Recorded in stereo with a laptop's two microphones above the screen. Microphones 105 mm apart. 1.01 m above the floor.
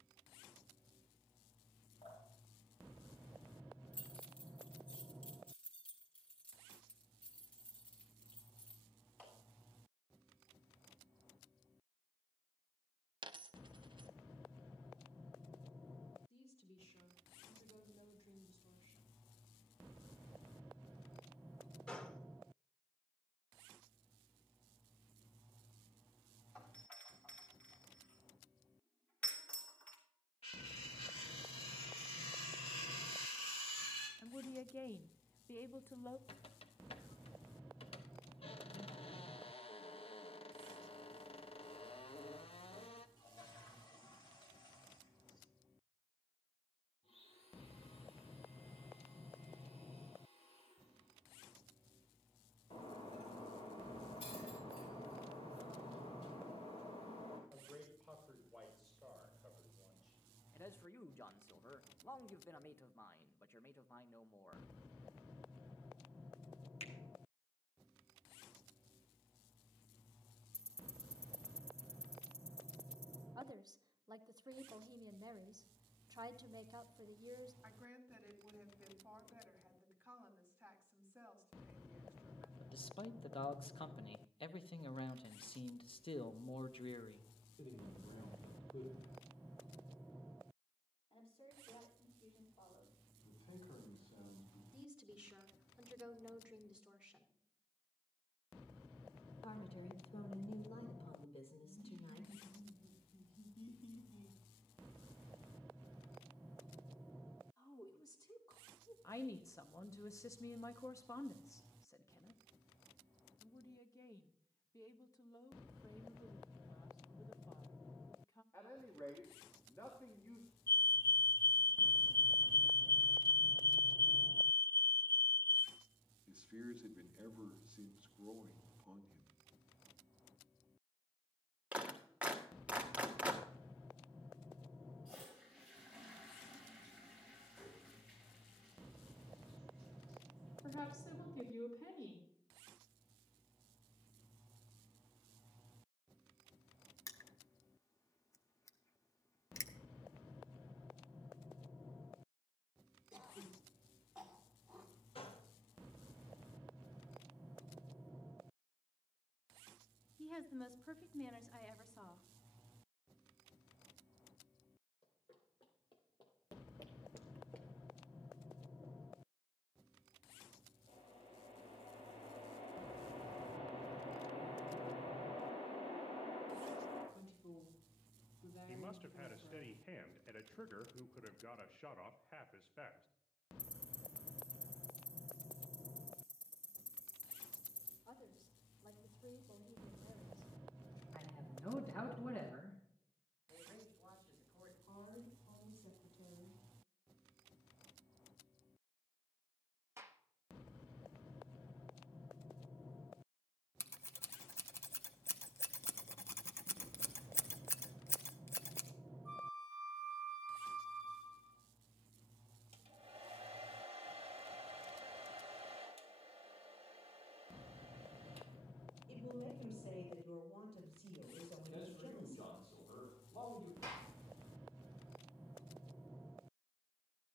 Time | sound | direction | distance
2.0 | dripping | 65° left (ahead or behind) | 5.5 m
3.9 | keys jangling | 10° left (ahead or behind) | 1.8 m
9.2 | a clap | 15° left (ahead or behind) | 7 m
13.2 | a dropped coin | 50° right (ahead or behind) | 0.5 m
16.3 | a woman speaking | 80° left | 2.5 m
21.9 | a gunshot | 10° left (ahead or behind) | 0.7 m
26.6 | a doorbell | 15° left (ahead or behind) | 3.5 m
30.4 | cutlery clinking | 70° left (ahead or behind) | 3.5 m
34.2 | a woman speaking | 20° left (ahead or behind) | 0.6 m
36.3 | a squeak | 65° left (ahead or behind) | 0.7 m
43.2 | a toilet flushing | 45° left (ahead or behind) | 2.5 m
47.0 | a blender | 85° left | 7.5 m
52.7 | breaking glass | 75° left (ahead or behind) | 4 m
57.5 | a man speaking | centre (ahead or behind) | 4 m
60.5 | a man speaking | 25° left (ahead or behind) | 0.8 m
66.8 | a finger snap | 85° left | 1.3 m
70.5 | ticking | 75° left (ahead or behind) | 2.5 m
73.3 | a woman speaking | 40° right (ahead or behind) | 0.6 m
77.6 | a woman speaking | 15° right (ahead or behind) | 2.5 m
82.6 | a man speaking | 60° left (ahead or behind) | 0.6 m
87.6 | a man speaking | 80° left | 3.5 m
91.1 | a woman speaking | 70° left (ahead or behind) | 7 m
93.2 | a man speaking | 70° left (ahead or behind) | 8 m
94.7 | a woman speaking | 10° right (ahead or behind) | 2.5 m
99.4 | a woman speaking | 70° left (ahead or behind) | 1.5 m
101.6 | laughter | 65° left (ahead or behind) | 2 m
107.6 | a woman speaking | 35° left (ahead or behind) | 3 m
109.0 | a woman speaking | 30° left (ahead or behind) | 0.6 m
113.4 | a woman speaking | 35° left (ahead or behind) | 1.1 m
118.5 | a man speaking | 25° left (ahead or behind) | 2 m
120.7 | a fire alarm | 25° left (ahead or behind) | 2.5 m
126.3 | a man speaking | 10° right (ahead or behind) | 1.6 m
131.7 | a clap | 15° right (ahead or behind) | 1.6 m
135.1 | a toilet flushing | 5° left (ahead or behind) | 7.5 m
140.6 | a woman speaking | 35° left (ahead or behind) | 3.5 m
147.1 | crushing | 30° left (ahead or behind) | 0.6 m
153.1 | throat clearing | 10° right (ahead or behind) | 2 m
155.2 | a gunshot | 65° left (ahead or behind) | 0.9 m
160.2 | a woman speaking | 5° left (ahead or behind) | 0.6 m
165.0 | running footsteps | 60° left (ahead or behind) | 1.9 m
170.9 | a whoosh | 80° left | 7.5 m
177.1 | a woman speaking | 75° left (ahead or behind) | 2.5 m
178.7 | a man speaking | 10° left (ahead or behind) | 0.6 m
183.6 | ticking | 45° left (ahead or behind) | 4.5 m
188.1 | a woman speaking | 40° left (ahead or behind) | 4 m
191.1 | a man speaking | 20° left (ahead or behind) | 1.8 m
193.5 | a man speaking | 30° left (ahead or behind) | 6.5 m
194.8 | a woman speaking | 80° left | 4.5 m
200.0 | a gunshot | 25° right (ahead or behind) | 1.0 m
203.8 | scissors | 25° left (ahead or behind) | 0.6 m
209.2 | a flute | 10° left (ahead or behind) | 4.5 m
212.7 | a hair dryer | 70° right (ahead or behind) | 1.0 m
219.1 | a woman speaking | 85° left | 5 m
221.6 | a man speaking | 80° left | 4.5 m
223.8 | a gunshot | 30° left (ahead or behind) | 6 m